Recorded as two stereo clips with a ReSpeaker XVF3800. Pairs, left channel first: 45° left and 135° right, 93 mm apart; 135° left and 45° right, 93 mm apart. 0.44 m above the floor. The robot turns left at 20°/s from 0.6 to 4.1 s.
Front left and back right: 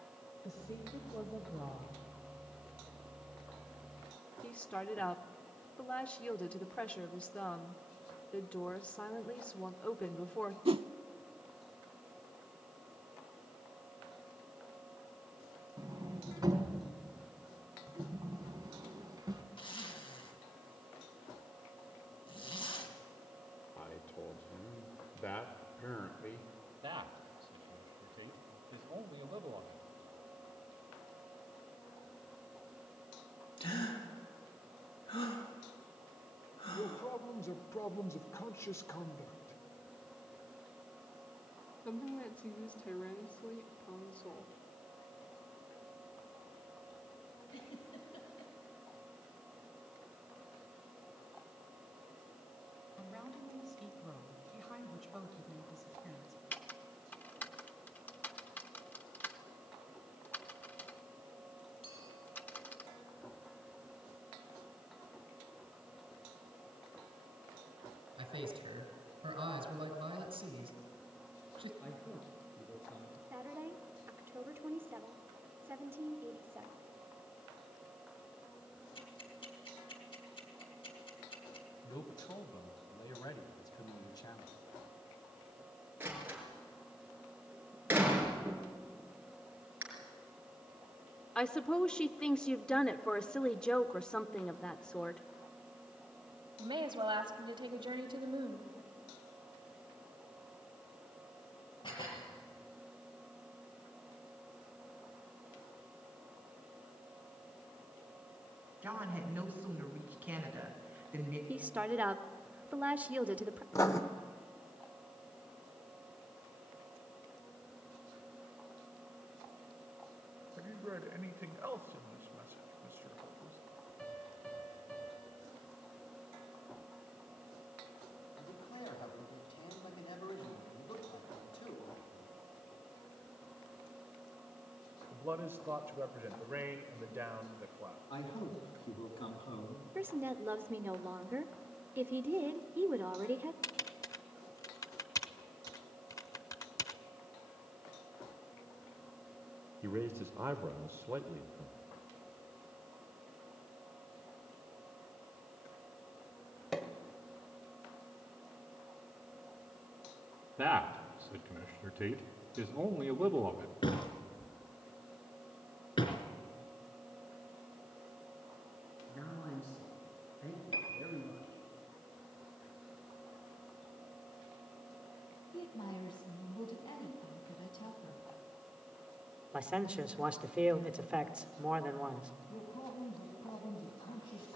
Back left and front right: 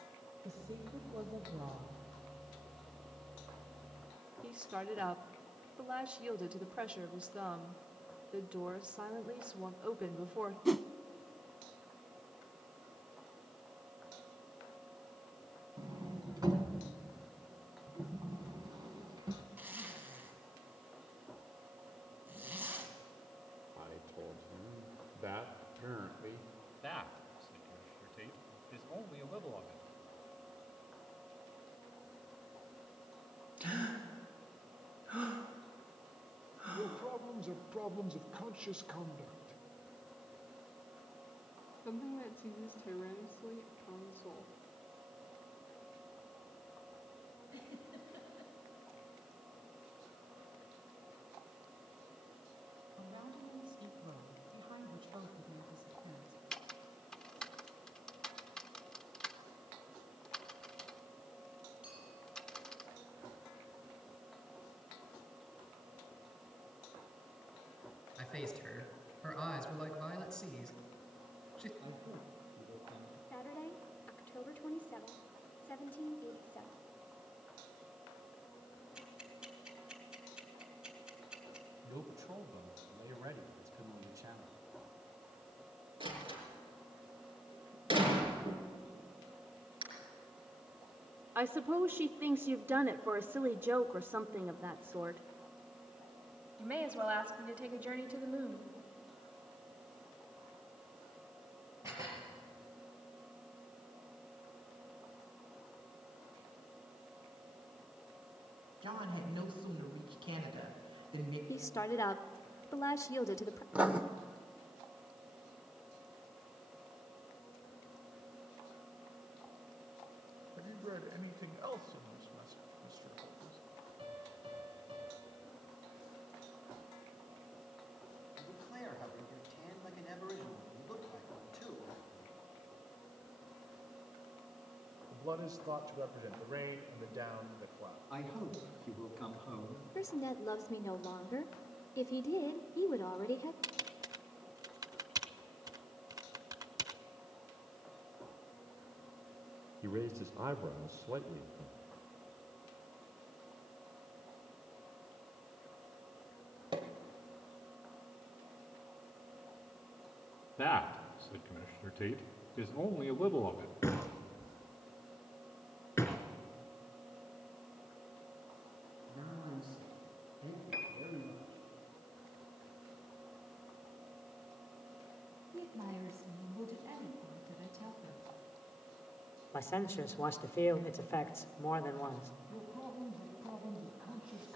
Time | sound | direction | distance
0.4 | a woman speaking | straight ahead | 2.5 m
4.4 | a woman speaking | 5° left | 1.0 m
10.7 | a whoosh | 135° right | 0.6 m
15.8 | a sliding door | 90° right | 2.5 m
19.6 | a zipper | 25° left | 2.5 m
23.8 | a man speaking | 10° right | 1.1 m
26.8 | a man speaking | 135° right | 1.5 m
33.6 | a gasp | 30° left | 4.5 m
36.8 | a man speaking | 25° left | 1.4 m
41.9 | a woman speaking | 100° left | 1.2 m
47.5 | a giggle | 20° left | 4.5 m
53.0 | a woman speaking | 45° right | 2.5 m
56.5 | typing on a keyboard | 65° left | 1.0 m
61.8 | a clink | 30° left | 10 m
68.2 | a man speaking | 140° right | 4 m
71.8 | a man speaking | 25° right | 7 m
73.3 | a woman speaking | 175° right | 1.4 m
79.0 | ticking | 35° left | 3 m
81.8 | a man speaking | 5° left | 2.5 m
86.0 | a door slam | 65° right | 6 m
91.3 | a woman speaking | 20° right | 0.8 m
96.6 | a woman speaking | 120° right | 3 m
101.8 | dishes clattering | 15° left | 6 m
108.8 | a woman speaking | 65° right | 4.5 m
111.5 | a woman speaking | 160° left | 1.0 m
113.7 | writing | 20° left | 1.6 m
120.6 | a man speaking | 75° right | 1.9 m
124.0 | a piano | 35° right | 4.5 m
128.4 | a man speaking | 45° left | 4 m
135.1 | a man speaking | 75° right | 1.7 m
138.1 | a man speaking | 40° left | 3.5 m
139.9 | a woman speaking | 170° left | 1.0 m
143.6 | typing on a keyboard | 5° right | 0.5 m
149.8 | a man speaking | 85° right | 1.2 m
156.7 | a pop | 40° right | 2 m
160.6 | a man speaking | 175° left | 1.0 m
163.8 | a door slam | 70° left | 3 m
169.1 | a man speaking | 25° right | 6.5 m
170.7 | a piano | 35° left | 4 m
175.5 | a woman speaking | 10° left | 3.5 m
179.5 | a man speaking | 160° left | 1.3 m
182.5 | a man speaking | 35° left | 3.5 m